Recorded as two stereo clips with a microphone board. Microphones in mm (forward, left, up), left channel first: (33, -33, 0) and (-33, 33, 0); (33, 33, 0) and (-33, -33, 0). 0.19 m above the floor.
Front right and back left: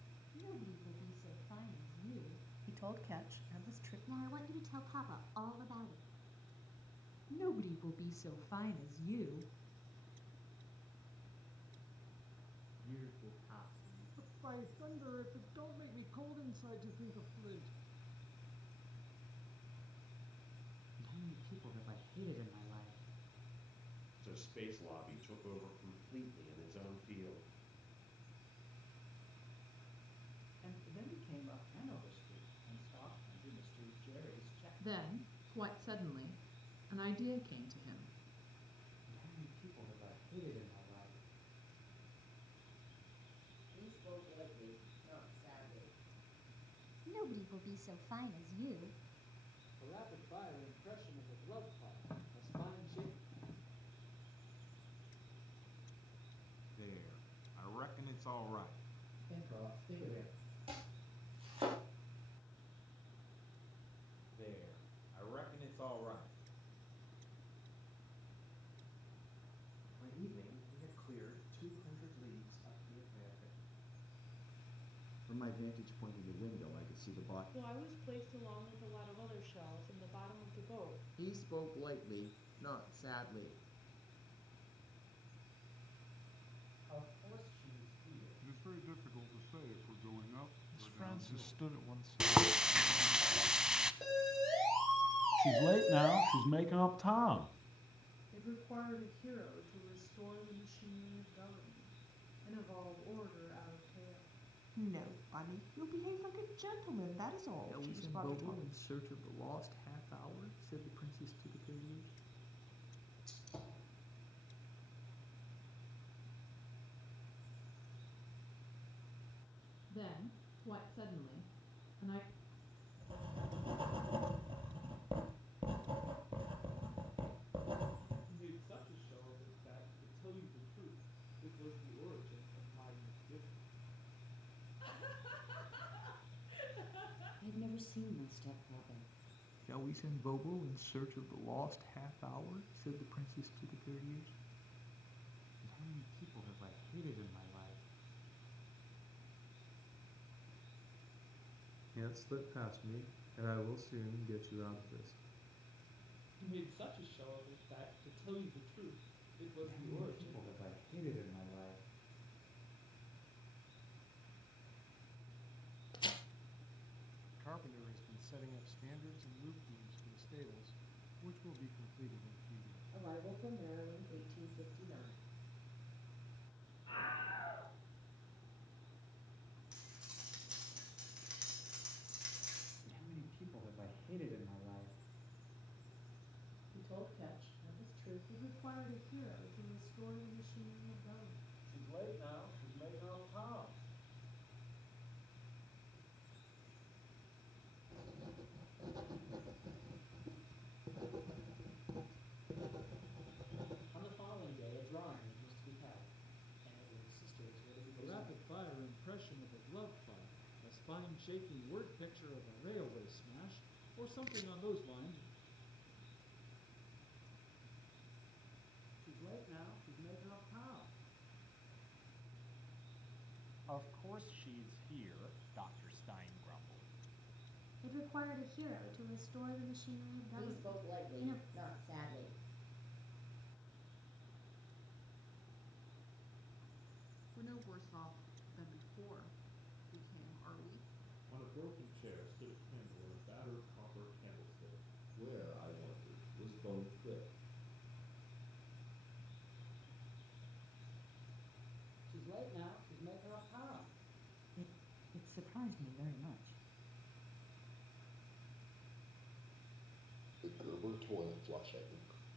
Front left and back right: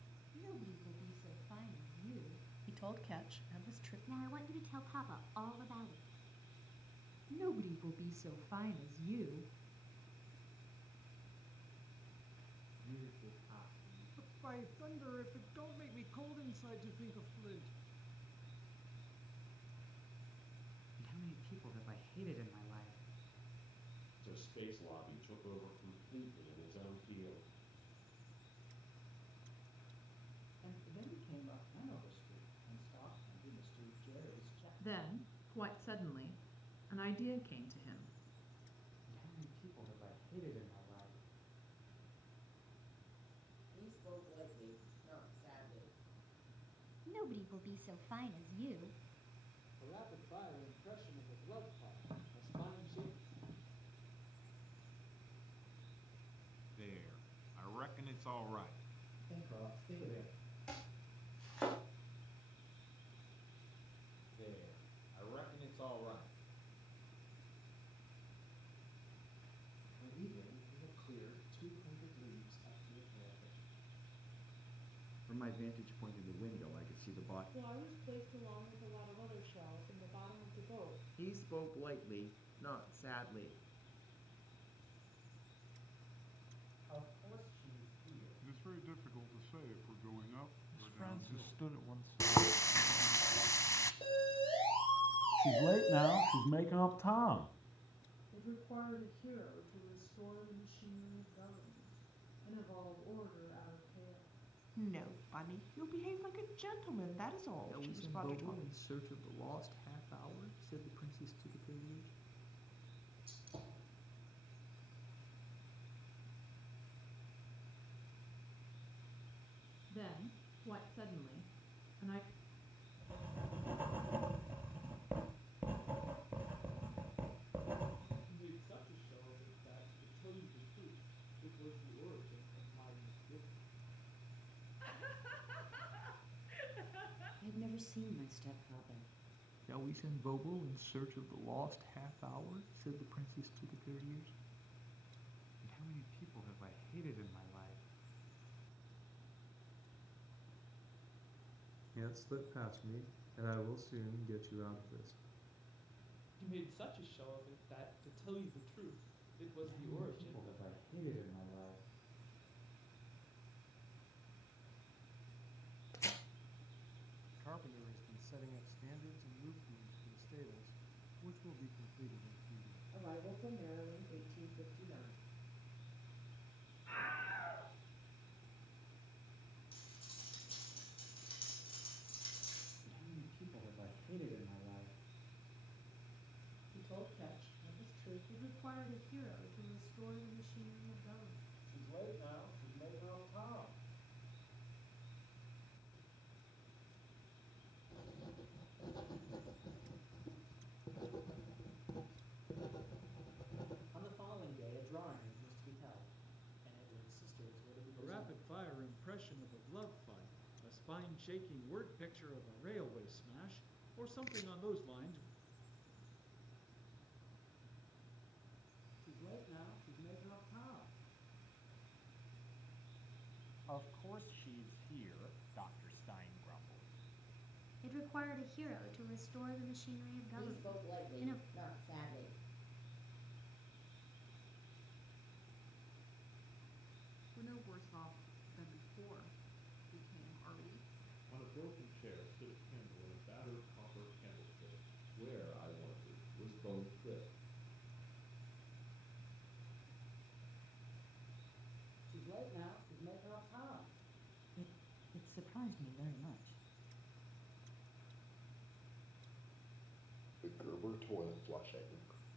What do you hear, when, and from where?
0.3 s a woman speaking: 60° right, 1.6 m
2.7 s a woman speaking: 150° left, 1.5 m
4.1 s a woman speaking: 155° left, 1.9 m
7.3 s a woman speaking: 90° right, 1.8 m
12.8 s a man speaking: 150° right, 3 m
14.2 s a woman speaking: 140° left, 1.5 m
21.0 s a man speaking: 145° left, 2.5 m
24.2 s a man speaking: 55° left, 6 m
30.6 s a man speaking: 35° left, 6 m
34.8 s a woman speaking: 105° left, 2 m
39.1 s a man speaking: 135° left, 6.5 m
43.7 s a woman speaking: 140° left, 8 m
47.1 s a woman speaking: 165° left, 1.4 m
49.8 s a man speaking: straight ahead, 6.5 m
52.0 s tapping: 110° right, 2.5 m
56.8 s a man speaking: 60° right, 1.3 m
59.3 s a man speaking: 145° left, 8.5 m
60.7 s chopping: 125° left, 8.5 m
64.4 s a man speaking: 20° left, 5.5 m
70.0 s a man speaking: 25° left, 8 m
75.3 s a man speaking: 25° right, 2.5 m
77.5 s a woman speaking: 135° right, 3.5 m
81.2 s a woman speaking: 15° right, 2.0 m
86.9 s a man speaking: 165° left, 10 m
88.4 s a man speaking: 160° left, 1.2 m
90.7 s a man speaking: 30° left, 1.0 m
92.2 s frying: 60° left, 1.0 m
94.0 s a siren: 40° left, 8.5 m; by 96.4 s 35° left, 5.5 m
95.4 s a man speaking: 45° left, 1.1 m
98.3 s a woman speaking: 40° left, 8.5 m
104.8 s a woman speaking: 120° left, 1.6 m
107.7 s a man speaking: 5° left, 1.7 m
113.3 s a gunshot: 130° right, 4 m
119.9 s a woman speaking: 30° right, 2 m
122.3 s writing: 155° left, 3.5 m
128.3 s a woman speaking: 30° left, 5 m
134.8 s laughter: 30° right, 3.5 m
137.4 s a woman speaking: 50° right, 3.5 m
139.7 s a man speaking: 90° right, 1.3 m
145.6 s a man speaking: 115° left, 1.7 m
151.9 s a man speaking: straight behind, 2.5 m
156.4 s a woman speaking: 135° left, 5 m
159.6 s a man speaking: 15° left, 6.5 m
165.9 s tearing paper: 10° right, 1.4 m
167.3 s a man speaking: 150° right, 1.1 m
172.9 s a woman speaking: 170° left, 8 m
176.9 s a scream: 20° right, 4 m
179.7 s cutlery clinking: 55° left, 6.5 m
182.8 s a man speaking: 155° right, 5.5 m
186.7 s a woman speaking: 145° left, 8 m
188.3 s a woman speaking: 50° right, 2.5 m
191.7 s a man speaking: 30° left, 9.5 m
197.9 s writing: 90° left, 2 m
203.9 s a man speaking: 70° right, 6 m
208.0 s a man speaking: 35° right, 3 m
214.2 s chopping: 95° left, 0.7 m
219.0 s a man speaking: 75° left, 2.5 m
223.7 s a man speaking: 80° left, 1.1 m
227.8 s a woman speaking: 135° left, 2 m
230.4 s a woman speaking: 85° left, 5.5 m
237.4 s a woman speaking: straight ahead, 2.5 m
241.3 s a man speaking: 115° left, 4.5 m
245.2 s a man speaking: 145° left, 6 m
252.1 s a man speaking: 170° left, 6 m
254.6 s a man speaking: 90° left, 1.3 m
260.4 s a toilet flushing: 115° left, 1.9 m